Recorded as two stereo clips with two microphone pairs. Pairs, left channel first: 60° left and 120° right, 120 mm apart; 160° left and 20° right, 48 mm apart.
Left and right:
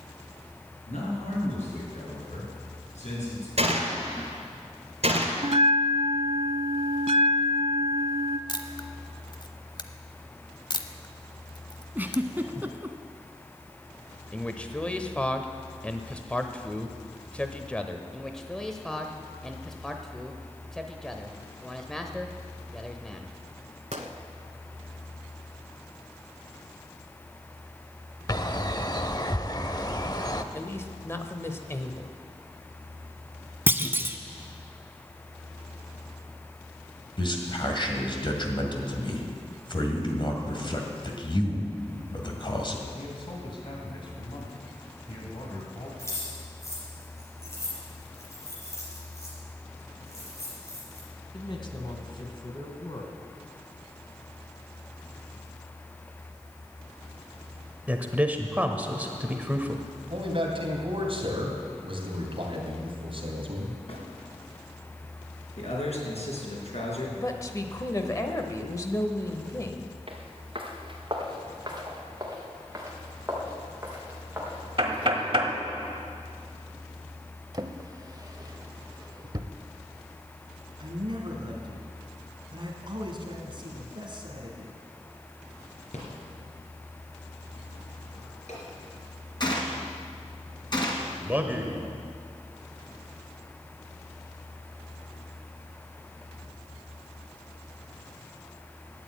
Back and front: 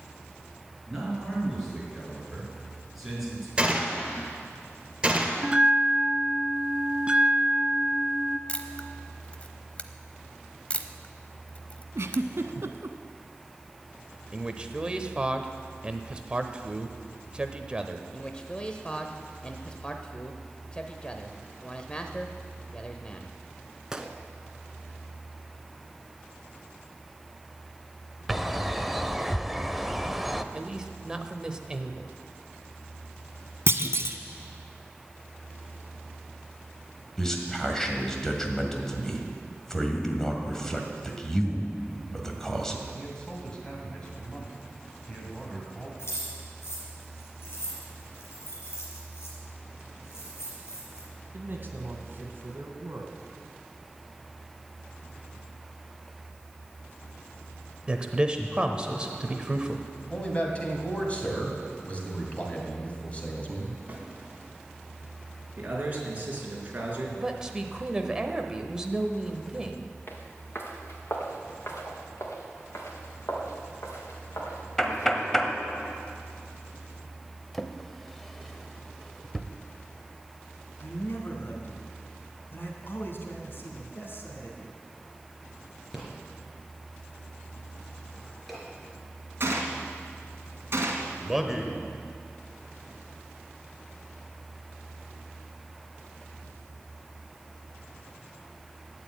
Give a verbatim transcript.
Not harmlessly, however, since it's in which Phileas Fogg and Passepartout accept each other. In which Phileas Fogg and Passepartout accept each other. One is master, the other is man. At least not from this angle. This passion is detrimental to me, for you do not reflect that you are the cause of it. He has sold his happiness for money. He had ordered all. It makes them all fit for their work. The expedition promises to be fruitful. Only about ten cords, sir, was the reply of the youthful salesman. The others insisted of trousers. But to be Queen of Araby was no mean thing. Buggy.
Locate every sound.
0.9 s a man speaking: 65° left, 5.5 m
3.6 s a gunshot: 90° right, 2.5 m
5.4 s a bell: 90° right, 0.6 m
8.5 s a camera shutter: 105° left, 0.7 m
11.9 s a giggle: 45° right, 0.7 m
14.3 s a man speaking: 5° right, 0.9 m
18.1 s a man speaking: 145° left, 0.9 m
23.9 s a gunshot: 100° right, 1.1 m
28.3 s a bird: 65° left, 0.6 m
30.5 s a man speaking: 25° left, 0.9 m
33.7 s a clunk: 50° right, 0.7 m
37.2 s a man speaking: 85° left, 2 m
42.9 s a man speaking: 90° left, 2.5 m
46.0 s keys jangling: 125° left, 5.5 m
51.3 s a man speaking: 20° left, 2 m
57.9 s a man speaking: 65° right, 0.9 m
60.1 s a man speaking: 145° right, 2.5 m
63.9 s a snare drum: 35° left, 3 m
65.6 s a man speaking: 35° left, 3.5 m
67.2 s a woman speaking: 40° left, 0.9 m
70.1 s footsteps: 160° right, 3.5 m; by 75.5 s 160° left, 5.5 m
74.8 s knocking: 120° right, 1.2 m
77.5 s a drawer: 115° right, 0.7 m
80.8 s a man speaking: 165° right, 2.5 m
85.9 s a rattle: 65° left, 3.5 m
89.4 s a gunshot: 10° left, 2 m
91.2 s a man speaking: 85° right, 1.5 m